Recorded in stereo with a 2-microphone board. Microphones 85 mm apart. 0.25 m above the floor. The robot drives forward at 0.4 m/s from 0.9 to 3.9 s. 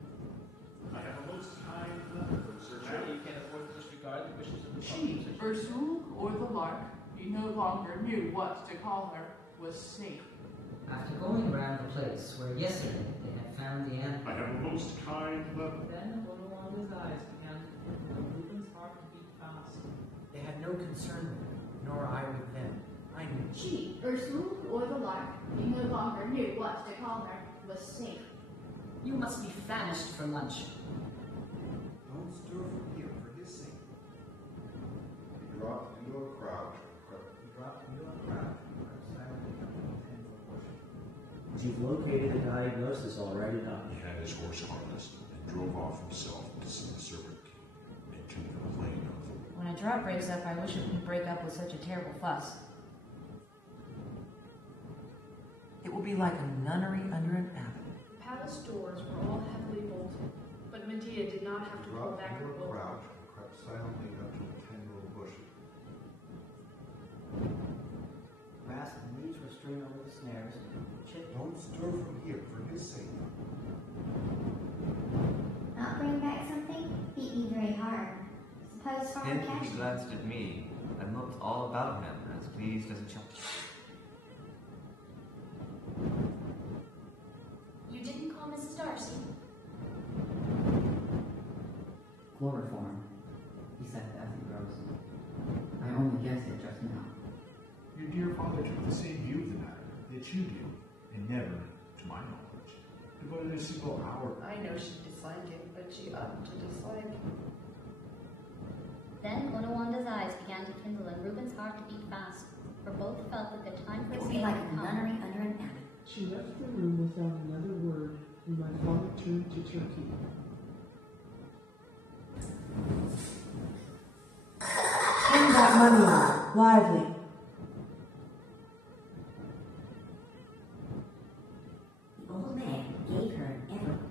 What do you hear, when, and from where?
0.9 s a man speaking: 35° left (ahead or behind), 2 m; by 3.8 s 25° left (ahead or behind), 3 m
2.8 s a man speaking: 20° left (ahead or behind), 1.4 m
4.8 s a woman speaking: 45° left (ahead or behind), 1.8 m
10.9 s a man speaking: 50° right (ahead or behind), 2.5 m
14.2 s a man speaking: 10° left (ahead or behind), 2.5 m
15.8 s a woman speaking: 40° right (ahead or behind), 2.5 m
20.3 s a man speaking: 10° right (ahead or behind), 1.2 m
23.5 s a woman speaking: 35° right (ahead or behind), 3 m
29.0 s a man speaking: 20° left (ahead or behind), 1.3 m
32.1 s a man speaking: centre (ahead or behind), 2.5 m
35.4 s a man speaking: 20° left (ahead or behind), 3 m
37.4 s a man speaking: 60° left (ahead or behind), 3.5 m
41.5 s a man speaking: 55° right (ahead or behind), 2.5 m
43.9 s a man speaking: 35° left (ahead or behind), 1.2 m
49.5 s a woman speaking: 15° left (ahead or behind), 1.0 m
55.8 s a woman speaking: 35° left (ahead or behind), 1.1 m
58.1 s a woman speaking: 10° left (ahead or behind), 1.4 m
61.7 s a man speaking: 40° left (ahead or behind), 1.7 m
68.7 s a man speaking: 40° left (ahead or behind), 1.4 m
71.3 s a man speaking: 20° right (ahead or behind), 1.1 m
75.8 s a woman speaking: 15° left (ahead or behind), 1.2 m
79.2 s a man speaking: 15° left (ahead or behind), 1.0 m
83.3 s tearing paper: 10° right (ahead or behind), 1.2 m
87.9 s a woman speaking: 15° right (ahead or behind), 1.6 m
92.3 s a man speaking: centre (ahead or behind), 3 m
98.0 s a man speaking: 45° left (ahead or behind), 1.3 m
104.4 s a woman speaking: 15° right (ahead or behind), 1.3 m
109.2 s a woman speaking: 20° left (ahead or behind), 0.9 m
114.1 s a woman speaking: 20° left (ahead or behind), 1.2 m
116.1 s a woman speaking: 70° right (ahead or behind), 3 m
122.4 s laughter: 25° left (ahead or behind), 3.5 m
125.3 s a woman speaking: 20° left (ahead or behind), 1.1 m
132.2 s a woman speaking: 50° left (ahead or behind), 2.5 m